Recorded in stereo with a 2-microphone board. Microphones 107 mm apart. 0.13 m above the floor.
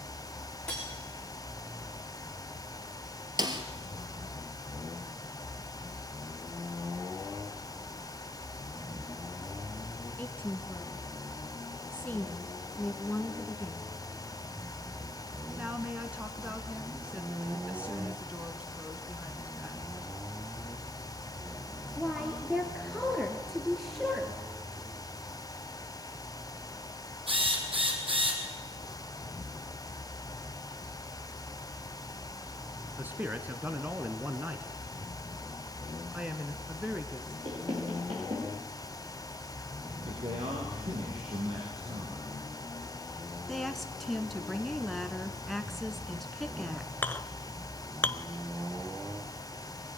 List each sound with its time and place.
0.7 s cutlery clinking: 10° left (ahead or behind), 7 m
3.4 s a snare drum: 40° right (ahead or behind), 2 m
10.2 s a woman speaking: 15° left (ahead or behind), 1.7 m
15.6 s a woman speaking: 15° right (ahead or behind), 1.7 m
22.0 s a woman speaking: centre (ahead or behind), 2 m
27.3 s a drill: 60° right (ahead or behind), 4 m
33.0 s a man speaking: 15° right (ahead or behind), 1.2 m
36.1 s a woman speaking: 10° right (ahead or behind), 1.3 m
37.5 s knocking: 55° right (ahead or behind), 8.5 m
40.0 s a man speaking: 70° right (ahead or behind), 4.5 m
43.5 s a woman speaking: centre (ahead or behind), 1.7 m
47.0 s a clink: 15° left (ahead or behind), 0.8 m